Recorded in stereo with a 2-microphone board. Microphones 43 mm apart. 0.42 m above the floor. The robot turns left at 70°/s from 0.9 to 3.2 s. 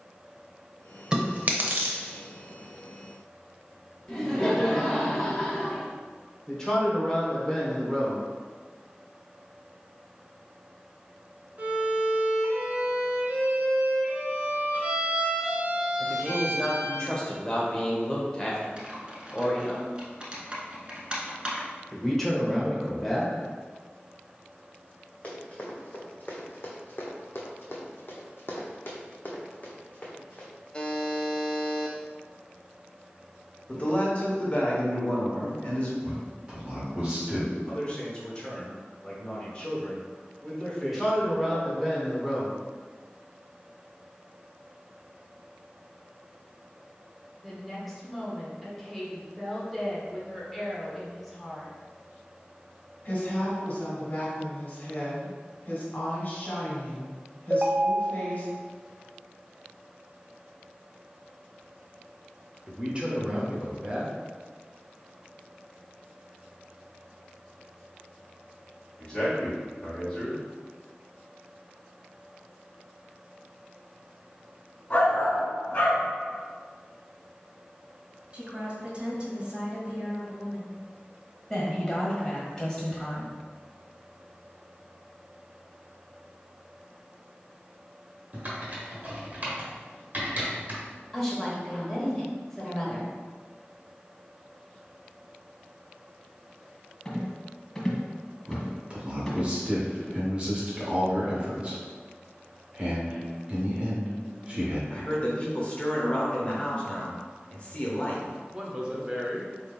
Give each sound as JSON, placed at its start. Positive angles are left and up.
{"t": 1.1, "sound": "chewing", "side_deg": -20, "distance_m": 0.7}
{"t": 4.1, "sound": "laughter", "side_deg": 15, "distance_m": 1.3}
{"t": 6.5, "sound": "a man speaking", "side_deg": 15, "distance_m": 0.9}
{"t": 11.6, "sound": "a violin", "side_deg": -35, "distance_m": 1.5}
{"t": 16.0, "sound": "a man speaking", "side_deg": 20, "distance_m": 1.1}
{"t": 18.8, "sound": "typing on a keyboard", "side_deg": -25, "distance_m": 0.9}
{"t": 21.9, "sound": "a man speaking", "side_deg": 5, "distance_m": 1.1}
{"t": 25.2, "sound": "running footsteps", "side_deg": 40, "distance_m": 1.7}
{"t": 30.7, "sound": "a buzzer", "side_deg": 25, "distance_m": 0.6}
{"t": 33.7, "sound": "a man speaking", "side_deg": 35, "distance_m": 1.2}
{"t": 36.0, "sound": "a man speaking", "side_deg": -20, "distance_m": 1.5}
{"t": 37.7, "sound": "a man speaking", "side_deg": 25, "distance_m": 1.2}
{"t": 40.8, "sound": "a man speaking", "side_deg": -5, "distance_m": 1.0}
{"t": 47.4, "sound": "a woman speaking", "side_deg": 0, "distance_m": 1.1}
{"t": 53.0, "sound": "a woman speaking", "side_deg": 45, "distance_m": 1.8}
{"t": 57.5, "sound": "a ringtone", "side_deg": -30, "distance_m": 0.7}
{"t": 62.7, "sound": "a man speaking", "side_deg": -25, "distance_m": 1.0}
{"t": 69.0, "sound": "a man speaking", "side_deg": 25, "distance_m": 1.6}
{"t": 74.9, "sound": "a shout", "side_deg": 40, "distance_m": 1.0}
{"t": 78.3, "sound": "a woman speaking", "side_deg": -30, "distance_m": 2.0}
{"t": 81.5, "sound": "a woman speaking", "side_deg": 15, "distance_m": 1.7}
{"t": 88.3, "sound": "typing on a keyboard", "side_deg": -45, "distance_m": 1.2}
{"t": 91.1, "sound": "a woman speaking", "side_deg": 10, "distance_m": 1.5}
{"t": 97.0, "sound": "a rattle", "side_deg": 15, "distance_m": 1.0}
{"t": 98.5, "sound": "a man speaking", "side_deg": -30, "distance_m": 1.3}
{"t": 104.9, "sound": "a man speaking", "side_deg": 30, "distance_m": 1.1}
{"t": 108.5, "sound": "a woman speaking", "side_deg": -25, "distance_m": 0.8}